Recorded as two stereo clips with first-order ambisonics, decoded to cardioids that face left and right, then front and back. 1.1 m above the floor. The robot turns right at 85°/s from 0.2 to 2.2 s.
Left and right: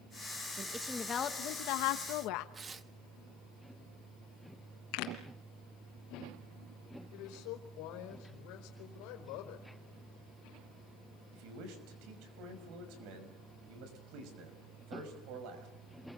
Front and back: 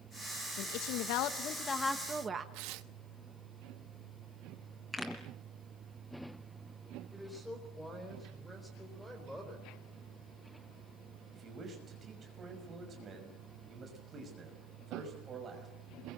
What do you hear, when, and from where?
0.6 s a woman speaking: 25° right, 1.2 m; by 2.4 s 115° left, 1.2 m
2.5 s tearing paper: 160° right, 1.0 m
4.9 s a pop: 85° left, 3 m
7.1 s a man speaking: 90° left, 4 m
11.3 s a man speaking: 115° right, 6 m